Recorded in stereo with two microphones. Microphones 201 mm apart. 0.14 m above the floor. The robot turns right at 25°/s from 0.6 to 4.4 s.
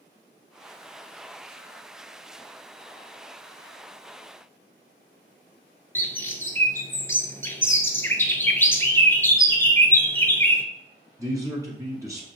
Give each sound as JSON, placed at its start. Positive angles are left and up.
{"t": 6.0, "sound": "a bird", "side_deg": 10, "distance_m": 0.5}
{"t": 11.2, "sound": "a man speaking", "side_deg": -15, "distance_m": 1.4}